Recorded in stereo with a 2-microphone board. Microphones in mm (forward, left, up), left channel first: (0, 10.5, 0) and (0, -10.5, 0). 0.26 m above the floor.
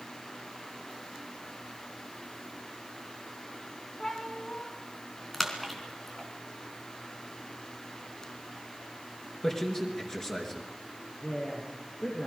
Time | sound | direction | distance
4.0 | a cat meowing | 30° left (ahead or behind) | 5 m
5.3 | a splash | 5° left (ahead or behind) | 3 m
9.4 | a man speaking | 20° left (ahead or behind) | 4.5 m
11.2 | a woman speaking | 60° left (ahead or behind) | 5.5 m